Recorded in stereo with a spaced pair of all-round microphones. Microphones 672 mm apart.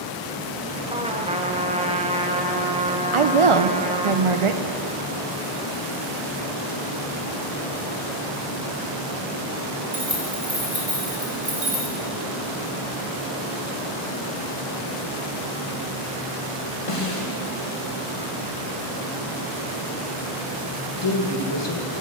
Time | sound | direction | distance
0.9 | a trumpet | 10° right (ahead or behind) | 0.7 m
3.1 | a woman speaking | 50° right (ahead or behind) | 0.7 m
9.9 | keys jangling | 45° right (ahead or behind) | 4.5 m
16.9 | a snare drum | 50° left (ahead or behind) | 1.5 m
21.0 | a woman speaking | 40° left (ahead or behind) | 1.5 m